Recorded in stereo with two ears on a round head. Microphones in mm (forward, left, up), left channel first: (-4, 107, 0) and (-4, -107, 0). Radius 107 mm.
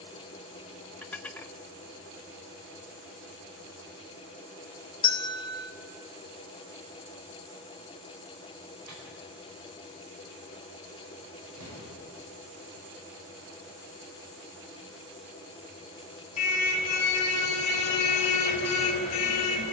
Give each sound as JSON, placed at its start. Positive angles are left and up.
{"t": 1.0, "sound": "dishes clattering", "side_deg": 5, "distance_m": 0.9}
{"t": 5.0, "sound": "a bell", "side_deg": 25, "distance_m": 1.6}
{"t": 8.9, "sound": "a microwave", "side_deg": -75, "distance_m": 9.0}
{"t": 11.6, "sound": "an explosion", "side_deg": -70, "distance_m": 8.0}
{"t": 16.4, "sound": "a car horn", "side_deg": 30, "distance_m": 4.5}